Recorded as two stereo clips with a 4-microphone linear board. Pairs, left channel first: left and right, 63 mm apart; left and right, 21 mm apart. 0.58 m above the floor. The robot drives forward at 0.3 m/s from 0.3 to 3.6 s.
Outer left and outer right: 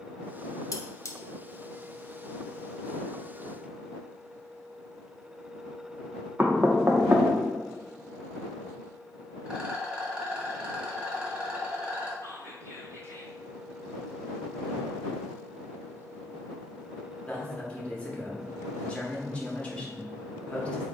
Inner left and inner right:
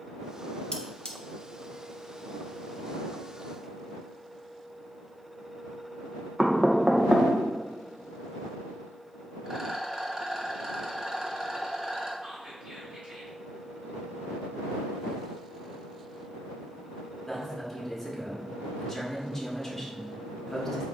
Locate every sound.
0.7 s cutlery clinking: 55° left (ahead or behind), 0.6 m; by 1.2 s 50° left (ahead or behind), 0.6 m
6.4 s knocking: 30° right (ahead or behind), 0.6 m
9.4 s a rattle: 15° right (ahead or behind), 1.5 m
12.2 s whispering: 50° right (ahead or behind), 1.8 m
17.3 s a man speaking: 20° left (ahead or behind), 1.1 m